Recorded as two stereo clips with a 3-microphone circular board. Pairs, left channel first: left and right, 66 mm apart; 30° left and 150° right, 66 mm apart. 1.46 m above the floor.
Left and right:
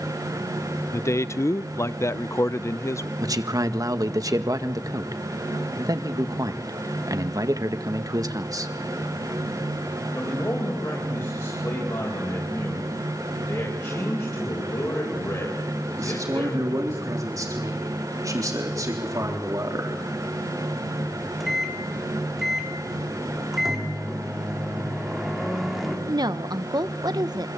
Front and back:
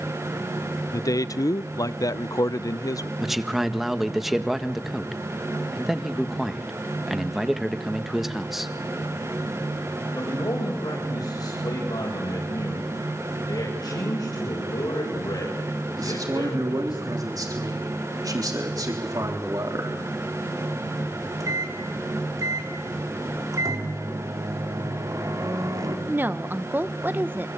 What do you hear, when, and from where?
0.9 s a man speaking: 50° left, 0.6 m
3.2 s a man speaking: 65° right, 1.7 m
10.2 s a man speaking: 50° left, 7.5 m
16.0 s a man speaking: 125° right, 4 m
21.1 s a microwave: straight behind, 4 m
26.1 s a woman speaking: 90° right, 1.3 m